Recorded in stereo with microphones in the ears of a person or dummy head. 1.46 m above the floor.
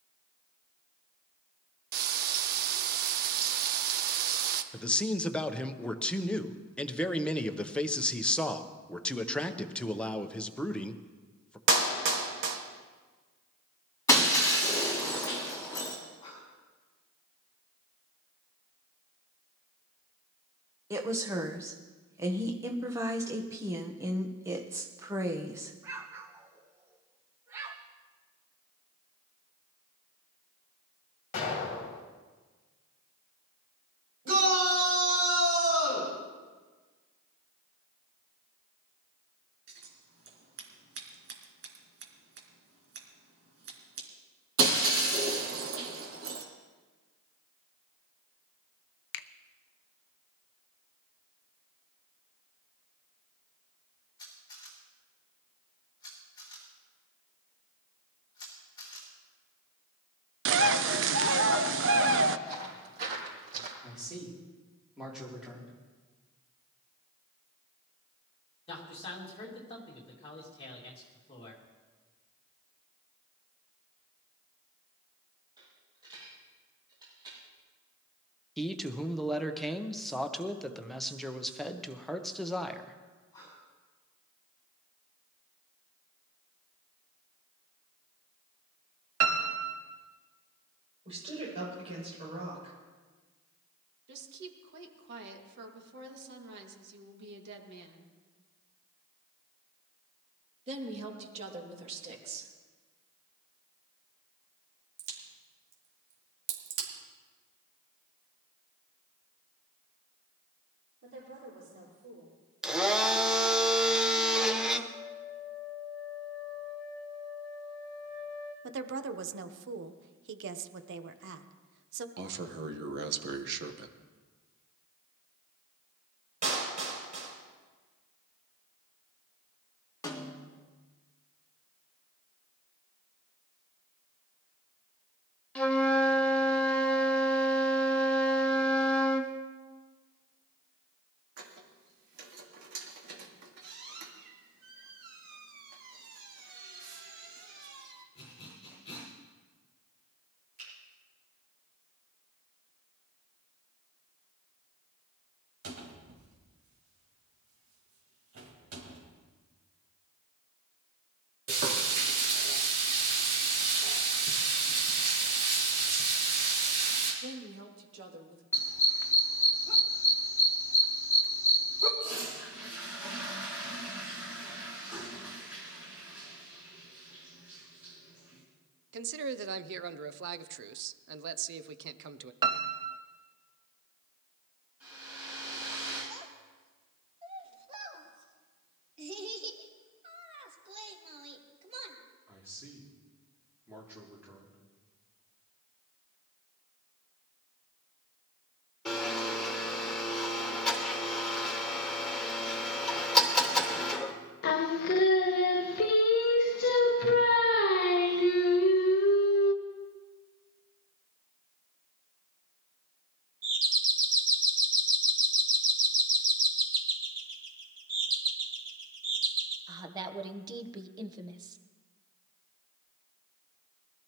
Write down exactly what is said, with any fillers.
The scenes about him were too new, and very many of the faces he saw were too attractive to allow of his brooding. It was hers, and he improvised a paean in its praise. Marcher returned. Doctor Silence heard the thumping of the collie's tail against the floor. He to whom the letter came saw to it that the messenger was fed to heart's desire. We stood it up against a rock. Just keep quite quiet, for before the sun rises you will be a dead man. Then we helped each other with our sticks. But their brother was no fool. But their brother was no fool. He guessed what they were at. So offer her your raspberry sherbet. Then we helped each other with... Consider that I'm here under a flag of truce, and let's see if we can't come to it. I see. Marcher returned. That would indeed be infamous.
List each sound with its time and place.
1.9 s frying: 60° right (ahead or behind), 0.8 m
4.7 s a man speaking: 10° left (ahead or behind), 0.9 m
11.7 s a clap: 65° right (ahead or behind), 1.7 m
14.1 s breaking glass: 15° left (ahead or behind), 3 m
16.2 s breathing: 25° left (ahead or behind), 5.5 m
20.9 s a woman speaking: 15° right (ahead or behind), 1.1 m
25.8 s an explosion: 15° right (ahead or behind), 0.7 m
31.3 s an explosion: 40° left (ahead or behind), 2.5 m
34.2 s a shout: 45° right (ahead or behind), 7.5 m
39.7 s scissors: 60° right (ahead or behind), 3 m
44.6 s breaking glass: 55° right (ahead or behind), 2.5 m
49.1 s a finger snap: 60° left (ahead or behind), 0.6 m
54.2 s a camera shutter: 20° left (ahead or behind), 3 m
60.5 s a bird: 65° right (ahead or behind), 0.6 m
62.5 s footsteps: 55° right (ahead or behind), 3.5 m
63.8 s a man speaking: 5° right (ahead or behind), 3 m
68.7 s a man speaking: 30° left (ahead or behind), 2.5 m
75.6 s a dropped coin: 25° right (ahead or behind), 5 m
78.6 s a man speaking: centre (ahead or behind), 0.8 m
83.3 s breathing: 20° left (ahead or behind), 8 m
89.2 s a piano: 50° right (ahead or behind), 1.8 m
91.0 s a woman speaking: 30° right (ahead or behind), 7 m
94.1 s a woman speaking: 65° right (ahead or behind), 2 m
100.7 s a woman speaking: 40° right (ahead or behind), 2.5 m
105.0 s a crack: 80° right, 3.5 m
111.0 s a woman speaking: 75° right (ahead or behind), 5 m
112.6 s a blender: centre (ahead or behind), 0.9 m
114.9 s a flute: 5° left (ahead or behind), 4 m
118.6 s a woman speaking: 75° right (ahead or behind), 1.0 m
122.2 s a man speaking: 65° right (ahead or behind), 1.2 m
126.4 s a clap: 35° right (ahead or behind), 7.5 m
130.0 s a snare drum: 15° left (ahead or behind), 1.6 m
135.6 s a flute: 5° left (ahead or behind), 1.1 m
141.4 s a squeak: 55° right (ahead or behind), 1.7 m
148.2 s a zipper: 30° left (ahead or behind), 5 m
150.6 s a finger snap: 40° right (ahead or behind), 5 m
155.6 s a cupboard door: 75° right (ahead or behind), 3.5 m
161.5 s frying: 45° right (ahead or behind), 3.5 m
167.2 s a woman speaking: 75° right (ahead or behind), 3 m
168.5 s a dog barking: 10° left (ahead or behind), 1.3 m
172.0 s a toilet flushing: 10° right (ahead or behind), 4.5 m
178.9 s a man speaking: 70° right (ahead or behind), 0.7 m
182.4 s a piano: 25° right (ahead or behind), 0.5 m
184.8 s a hair dryer: 10° right (ahead or behind), 8 m
186.1 s a child speaking: 40° right (ahead or behind), 2.5 m
192.3 s a man speaking: 10° right (ahead or behind), 3 m
198.8 s a blender: centre (ahead or behind), 2.5 m
204.4 s singing: 55° left (ahead or behind), 0.8 m
213.4 s a doorbell: 50° right (ahead or behind), 3 m
219.7 s a woman speaking: 25° right (ahead or behind), 1.0 m